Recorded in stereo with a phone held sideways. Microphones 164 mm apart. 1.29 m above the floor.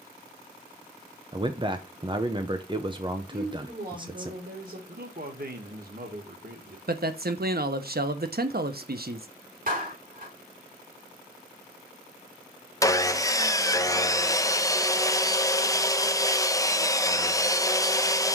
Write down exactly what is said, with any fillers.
I went back, and I remembered it was wrong to have done it, he said simply. But that's simply an olive shell of the tent olive species.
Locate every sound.
1.3 s a man speaking: 30° right (ahead or behind), 0.7 m
3.3 s a woman speaking: 70° right (ahead or behind), 3.5 m
4.9 s a man speaking: 65° right (ahead or behind), 1.5 m
6.9 s a man speaking: 70° right (ahead or behind), 0.8 m
9.7 s a clap: 65° right (ahead or behind), 3.5 m
12.8 s sawing: 20° left (ahead or behind), 0.5 m